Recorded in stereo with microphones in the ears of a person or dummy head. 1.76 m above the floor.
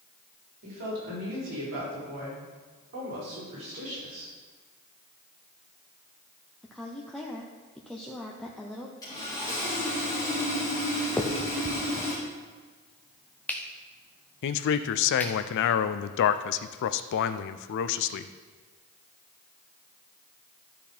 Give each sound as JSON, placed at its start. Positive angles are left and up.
{"t": 0.6, "sound": "a woman speaking", "side_deg": -60, "distance_m": 4.0}
{"t": 6.6, "sound": "a woman speaking", "side_deg": 5, "distance_m": 0.8}
{"t": 9.0, "sound": "sawing", "side_deg": 20, "distance_m": 3.5}
{"t": 11.2, "sound": "a finger snap", "side_deg": 5, "distance_m": 0.7}
{"t": 14.4, "sound": "a man speaking", "side_deg": 65, "distance_m": 0.5}